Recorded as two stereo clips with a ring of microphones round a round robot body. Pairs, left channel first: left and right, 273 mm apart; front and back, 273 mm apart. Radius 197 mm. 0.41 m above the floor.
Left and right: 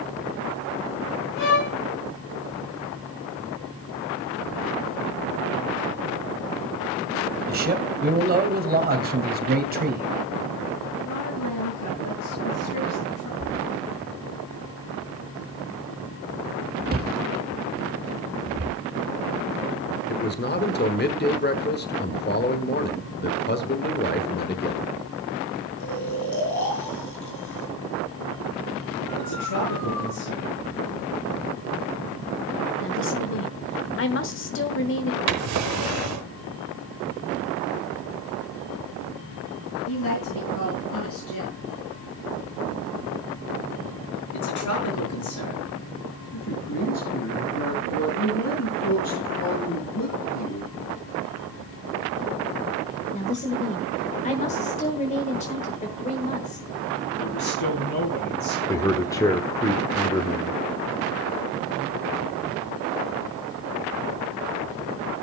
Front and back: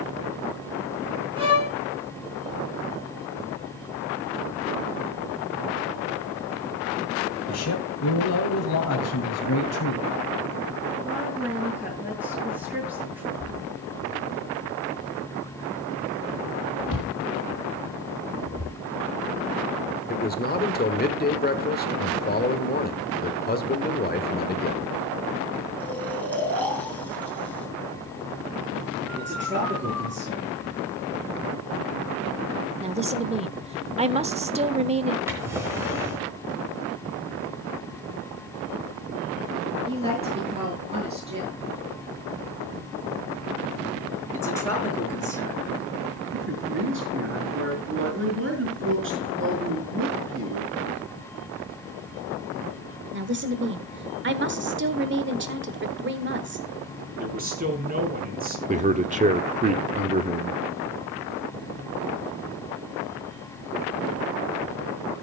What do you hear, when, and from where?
1.4 s a violin: 110° left, 5 m
7.5 s a man speaking: 35° right, 2.5 m
11.0 s a woman speaking: 95° left, 9 m
13.4 s a thud: 35° right, 3.5 m
20.1 s a man speaking: 45° left, 1.6 m
25.8 s snoring: 85° left, 4.5 m
29.2 s a man speaking: 115° left, 8.5 m
32.8 s a woman speaking: 120° left, 1.1 m
35.3 s a drawer: 100° right, 1.2 m
39.9 s a woman speaking: 110° left, 8.5 m
44.3 s a man speaking: 80° left, 6 m
46.3 s a man speaking: 135° left, 5 m
53.1 s a woman speaking: 150° left, 1.5 m
57.2 s a man speaking: 125° left, 5.5 m
58.7 s a man speaking: 155° left, 1.0 m